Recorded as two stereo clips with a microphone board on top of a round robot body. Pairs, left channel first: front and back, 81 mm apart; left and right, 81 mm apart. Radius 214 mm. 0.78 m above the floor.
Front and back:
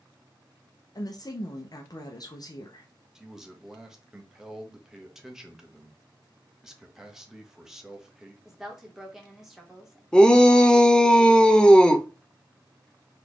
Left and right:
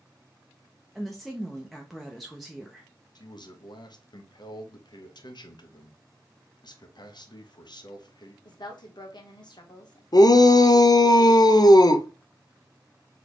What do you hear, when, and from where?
0.9 s a woman speaking: straight ahead, 1.1 m
3.1 s a man speaking: 95° left, 1.5 m
8.4 s a woman speaking: 95° left, 2.0 m
10.1 s a shout: 75° left, 1.0 m